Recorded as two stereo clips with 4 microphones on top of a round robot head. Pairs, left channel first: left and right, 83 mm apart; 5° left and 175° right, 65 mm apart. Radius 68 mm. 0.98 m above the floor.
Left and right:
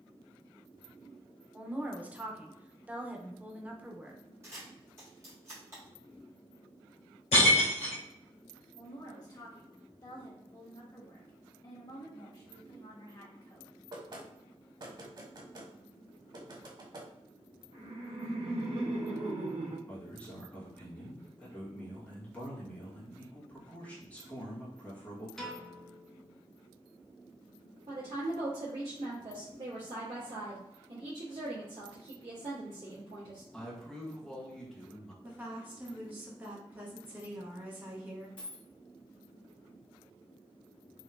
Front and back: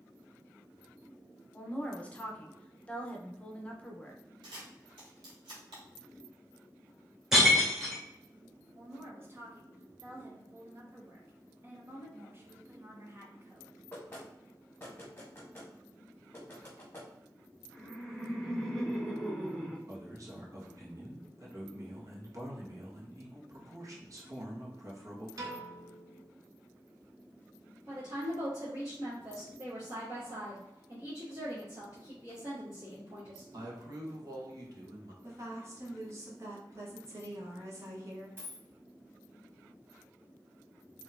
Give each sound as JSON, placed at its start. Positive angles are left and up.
{"t": 1.5, "sound": "a woman speaking", "azimuth_deg": -40, "distance_m": 0.8}
{"t": 4.4, "sound": "a camera shutter", "azimuth_deg": -155, "distance_m": 1.4}
{"t": 7.3, "sound": "breaking glass", "azimuth_deg": 100, "distance_m": 1.8}
{"t": 8.8, "sound": "a woman speaking", "azimuth_deg": 135, "distance_m": 1.4}
{"t": 13.9, "sound": "knocking", "azimuth_deg": -60, "distance_m": 1.3}
{"t": 17.7, "sound": "laughter", "azimuth_deg": -85, "distance_m": 1.1}
{"t": 19.9, "sound": "a man speaking", "azimuth_deg": 160, "distance_m": 1.5}
{"t": 25.4, "sound": "a piano", "azimuth_deg": 175, "distance_m": 1.2}
{"t": 27.9, "sound": "a woman speaking", "azimuth_deg": -115, "distance_m": 1.7}
{"t": 33.5, "sound": "a man speaking", "azimuth_deg": 175, "distance_m": 1.2}
{"t": 35.2, "sound": "a woman speaking", "azimuth_deg": -155, "distance_m": 1.1}
{"t": 38.4, "sound": "a dropped coin", "azimuth_deg": 130, "distance_m": 1.6}